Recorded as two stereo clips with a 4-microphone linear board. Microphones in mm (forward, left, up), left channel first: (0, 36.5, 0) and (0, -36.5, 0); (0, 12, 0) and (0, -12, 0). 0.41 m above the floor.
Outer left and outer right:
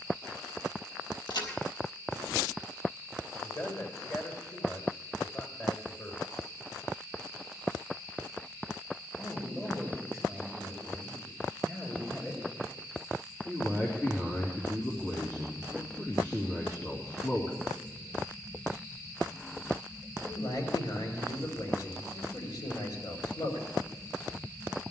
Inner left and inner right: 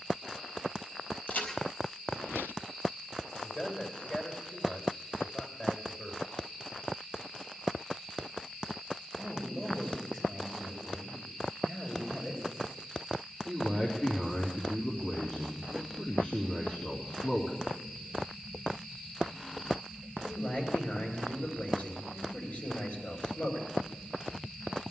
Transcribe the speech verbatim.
A gun that scatters too much is not bad for birds. He lagged behind to do the blazing, but pretty soon I smelled smoke. He lagged behind to do the blazing, and pretty soon I smelled smoke.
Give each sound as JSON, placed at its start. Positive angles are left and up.
{"t": 1.3, "sound": "a crack", "side_deg": 85, "distance_m": 4.0}
{"t": 3.4, "sound": "a man speaking", "side_deg": 50, "distance_m": 1.9}
{"t": 9.2, "sound": "a man speaking", "side_deg": 40, "distance_m": 8.0}
{"t": 13.4, "sound": "a man speaking", "side_deg": 55, "distance_m": 4.0}
{"t": 20.3, "sound": "a man speaking", "side_deg": 80, "distance_m": 6.5}